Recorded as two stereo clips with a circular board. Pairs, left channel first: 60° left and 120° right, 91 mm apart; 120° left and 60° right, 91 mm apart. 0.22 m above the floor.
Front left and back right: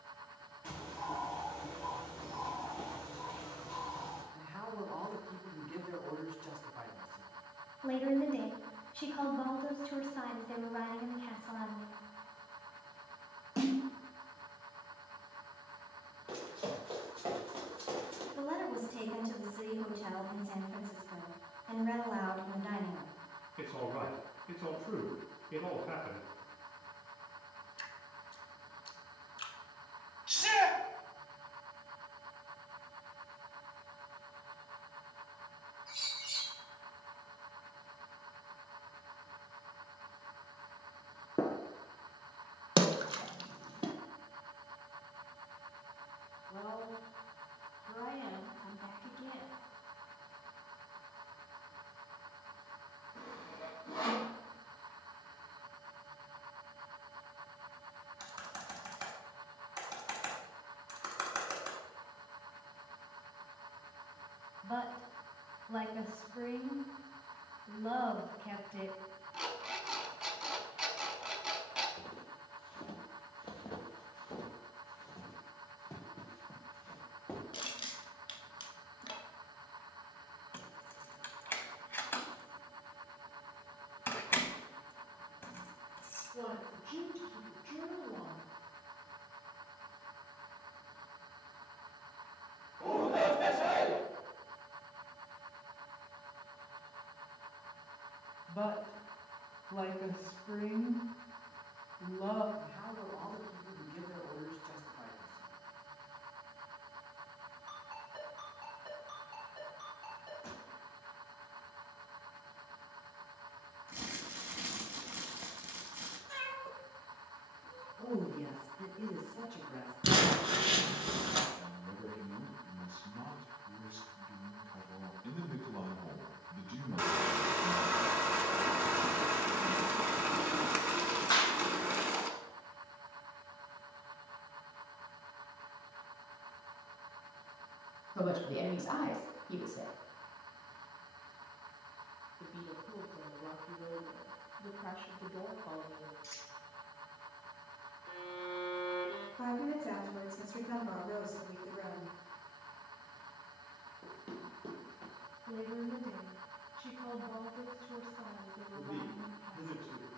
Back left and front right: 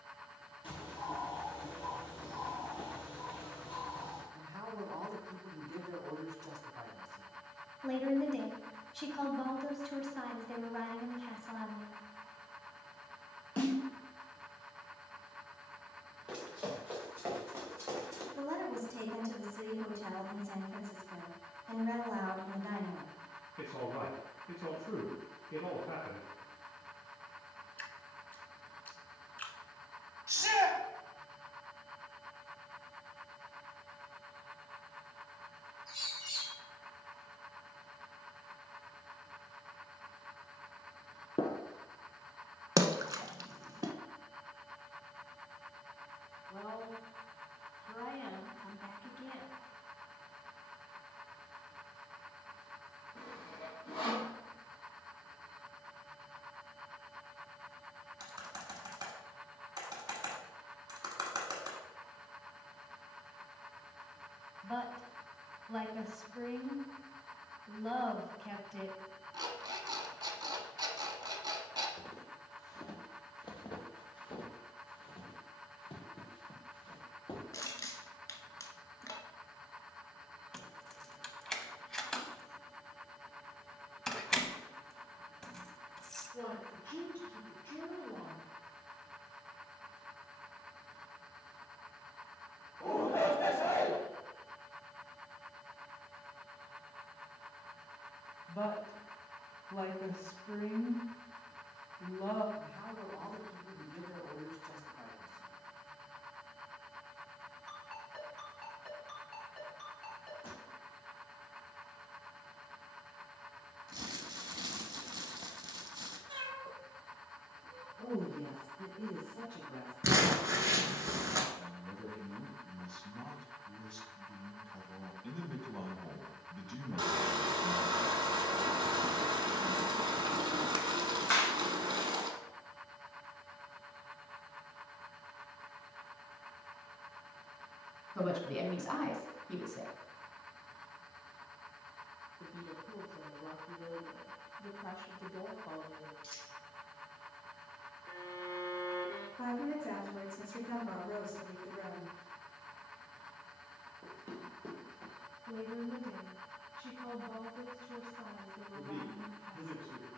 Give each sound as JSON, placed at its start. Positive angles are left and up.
{"t": 0.6, "sound": "a bird", "azimuth_deg": 130, "distance_m": 2.0}
{"t": 4.3, "sound": "a man speaking", "azimuth_deg": -50, "distance_m": 1.2}
{"t": 7.8, "sound": "a woman speaking", "azimuth_deg": 20, "distance_m": 1.3}
{"t": 13.6, "sound": "a snare drum", "azimuth_deg": -170, "distance_m": 2.5}
{"t": 16.3, "sound": "running footsteps", "azimuth_deg": -140, "distance_m": 3.5}
{"t": 18.4, "sound": "a woman speaking", "azimuth_deg": -65, "distance_m": 1.2}
{"t": 23.6, "sound": "a man speaking", "azimuth_deg": 155, "distance_m": 1.4}
{"t": 27.8, "sound": "dripping", "azimuth_deg": 50, "distance_m": 0.7}
{"t": 30.3, "sound": "a shout", "azimuth_deg": -50, "distance_m": 1.2}
{"t": 35.9, "sound": "a bird", "azimuth_deg": -145, "distance_m": 3.5}
{"t": 41.4, "sound": "a gunshot", "azimuth_deg": 115, "distance_m": 0.7}
{"t": 42.8, "sound": "a splash", "azimuth_deg": -105, "distance_m": 0.6}
{"t": 46.5, "sound": "a woman speaking", "azimuth_deg": 60, "distance_m": 1.4}
{"t": 53.1, "sound": "sawing", "azimuth_deg": 105, "distance_m": 3.0}
{"t": 58.2, "sound": "typing on a keyboard", "azimuth_deg": -90, "distance_m": 1.3}
{"t": 64.6, "sound": "a woman speaking", "azimuth_deg": -145, "distance_m": 1.0}
{"t": 69.3, "sound": "an alarm clock", "azimuth_deg": -40, "distance_m": 0.8}
{"t": 72.0, "sound": "footsteps", "azimuth_deg": 55, "distance_m": 1.7}
{"t": 77.5, "sound": "crushing", "azimuth_deg": 70, "distance_m": 0.7}
{"t": 80.5, "sound": "keys jangling", "azimuth_deg": 40, "distance_m": 0.7}
{"t": 86.3, "sound": "a woman speaking", "azimuth_deg": -175, "distance_m": 3.0}
{"t": 92.8, "sound": "a shout", "azimuth_deg": 150, "distance_m": 1.1}
{"t": 98.5, "sound": "a woman speaking", "azimuth_deg": 100, "distance_m": 1.1}
{"t": 102.5, "sound": "a man speaking", "azimuth_deg": -125, "distance_m": 1.5}
{"t": 107.7, "sound": "a ringtone", "azimuth_deg": -155, "distance_m": 3.5}
{"t": 110.4, "sound": "a pop", "azimuth_deg": 125, "distance_m": 3.0}
{"t": 113.9, "sound": "crumpling", "azimuth_deg": -60, "distance_m": 0.8}
{"t": 116.3, "sound": "a cat meowing", "azimuth_deg": -70, "distance_m": 1.0}
{"t": 118.0, "sound": "a woman speaking", "azimuth_deg": 135, "distance_m": 2.5}
{"t": 120.0, "sound": "crumpling", "azimuth_deg": -115, "distance_m": 0.8}
{"t": 121.6, "sound": "a man speaking", "azimuth_deg": -170, "distance_m": 1.3}
{"t": 125.2, "sound": "a man speaking", "azimuth_deg": -150, "distance_m": 1.1}
{"t": 127.0, "sound": "crushing", "azimuth_deg": -60, "distance_m": 0.9}
{"t": 131.3, "sound": "a clap", "azimuth_deg": 70, "distance_m": 2.0}
{"t": 138.2, "sound": "a woman speaking", "azimuth_deg": 40, "distance_m": 1.9}
{"t": 142.4, "sound": "a woman speaking", "azimuth_deg": 120, "distance_m": 1.3}
{"t": 146.2, "sound": "a dropped coin", "azimuth_deg": 120, "distance_m": 1.4}
{"t": 148.1, "sound": "a violin", "azimuth_deg": 65, "distance_m": 0.9}
{"t": 149.4, "sound": "a woman speaking", "azimuth_deg": 95, "distance_m": 3.0}
{"t": 154.0, "sound": "running footsteps", "azimuth_deg": -115, "distance_m": 2.5}
{"t": 155.5, "sound": "a woman speaking", "azimuth_deg": -125, "distance_m": 2.5}
{"t": 158.7, "sound": "a man speaking", "azimuth_deg": -130, "distance_m": 2.0}